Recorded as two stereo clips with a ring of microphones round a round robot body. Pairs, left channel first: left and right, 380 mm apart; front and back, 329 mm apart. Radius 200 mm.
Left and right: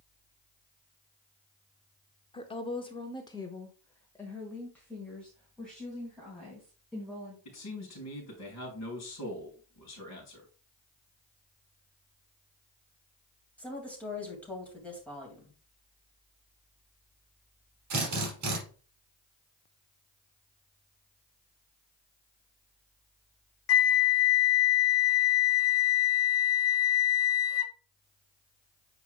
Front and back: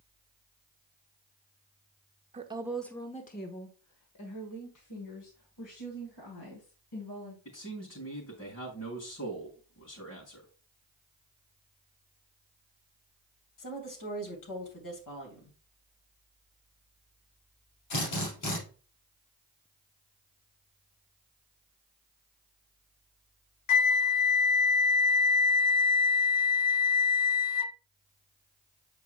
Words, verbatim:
Her elbows were on the table, and her linked fingers were shielding her eyes. Involuntary. It seems to me that they have no soul, was her answer. Some of the stories were told for this volume.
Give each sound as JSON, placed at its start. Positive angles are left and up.
{"t": 2.3, "sound": "a woman speaking", "azimuth_deg": 145, "distance_m": 1.0}
{"t": 7.5, "sound": "a man speaking", "azimuth_deg": 45, "distance_m": 3.5}
{"t": 13.6, "sound": "a woman speaking", "azimuth_deg": 5, "distance_m": 3.0}
{"t": 17.9, "sound": "a drill", "azimuth_deg": -40, "distance_m": 4.0}
{"t": 23.7, "sound": "a flute", "azimuth_deg": 35, "distance_m": 0.6}